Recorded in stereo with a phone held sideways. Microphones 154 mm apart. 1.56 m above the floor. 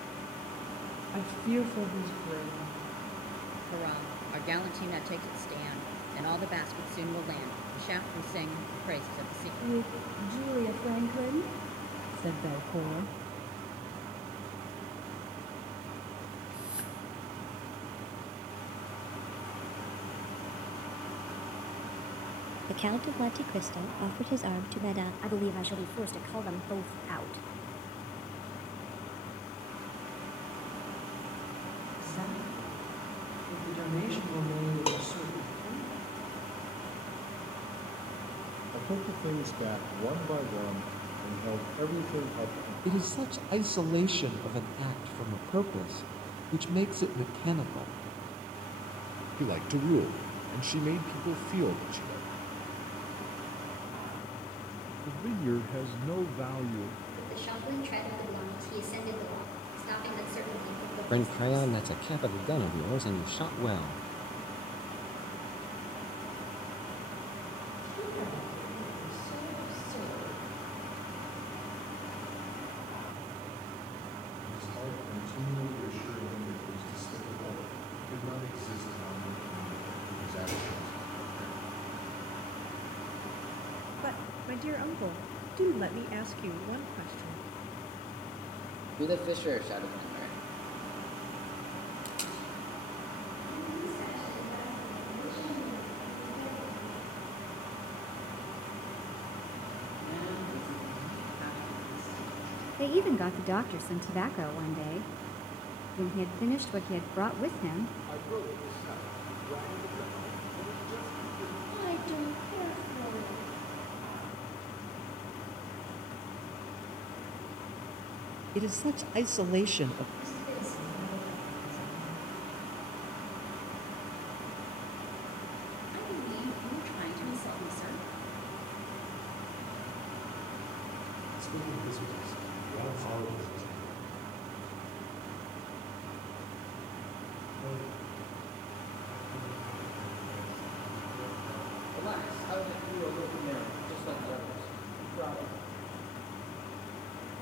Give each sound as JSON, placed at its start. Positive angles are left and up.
{"t": 1.1, "sound": "a woman speaking", "side_deg": -10, "distance_m": 3.0}
{"t": 3.7, "sound": "a woman speaking", "side_deg": -75, "distance_m": 1.0}
{"t": 9.6, "sound": "a woman speaking", "side_deg": -55, "distance_m": 0.9}
{"t": 16.5, "sound": "a whoosh", "side_deg": -5, "distance_m": 1.0}
{"t": 22.7, "sound": "a woman speaking", "side_deg": -50, "distance_m": 0.5}
{"t": 25.2, "sound": "a woman speaking", "side_deg": 10, "distance_m": 0.9}
{"t": 31.9, "sound": "a woman speaking", "side_deg": 5, "distance_m": 4.5}
{"t": 34.9, "sound": "dishes clattering", "side_deg": 40, "distance_m": 1.4}
{"t": 38.7, "sound": "a man speaking", "side_deg": -40, "distance_m": 1.6}
{"t": 42.9, "sound": "a man speaking", "side_deg": -35, "distance_m": 1.2}
{"t": 49.4, "sound": "a man speaking", "side_deg": -60, "distance_m": 0.8}
{"t": 55.0, "sound": "a man speaking", "side_deg": 10, "distance_m": 0.5}
{"t": 57.1, "sound": "a woman speaking", "side_deg": 65, "distance_m": 5.5}
{"t": 61.1, "sound": "a man speaking", "side_deg": 30, "distance_m": 0.6}
{"t": 67.8, "sound": "a woman speaking", "side_deg": 50, "distance_m": 6.0}
{"t": 74.4, "sound": "a man speaking", "side_deg": 5, "distance_m": 5.0}
{"t": 80.5, "sound": "a gunshot", "side_deg": 55, "distance_m": 4.0}
{"t": 84.0, "sound": "a woman speaking", "side_deg": -65, "distance_m": 1.0}
{"t": 89.0, "sound": "a man speaking", "side_deg": -25, "distance_m": 1.9}
{"t": 92.0, "sound": "tape being pulled", "side_deg": 50, "distance_m": 2.5}
{"t": 93.5, "sound": "a woman speaking", "side_deg": 70, "distance_m": 9.5}
{"t": 100.0, "sound": "a woman speaking", "side_deg": 85, "distance_m": 3.5}
{"t": 102.8, "sound": "a woman speaking", "side_deg": 15, "distance_m": 1.2}
{"t": 108.1, "sound": "a man speaking", "side_deg": 10, "distance_m": 3.5}
{"t": 111.7, "sound": "a woman speaking", "side_deg": 55, "distance_m": 3.5}
{"t": 118.5, "sound": "a man speaking", "side_deg": -50, "distance_m": 0.8}
{"t": 120.2, "sound": "a woman speaking", "side_deg": 85, "distance_m": 7.5}
{"t": 125.9, "sound": "a woman speaking", "side_deg": 80, "distance_m": 4.0}
{"t": 131.3, "sound": "a man speaking", "side_deg": 55, "distance_m": 5.0}
{"t": 137.6, "sound": "a man speaking", "side_deg": -10, "distance_m": 7.5}
{"t": 141.9, "sound": "a man speaking", "side_deg": 30, "distance_m": 4.0}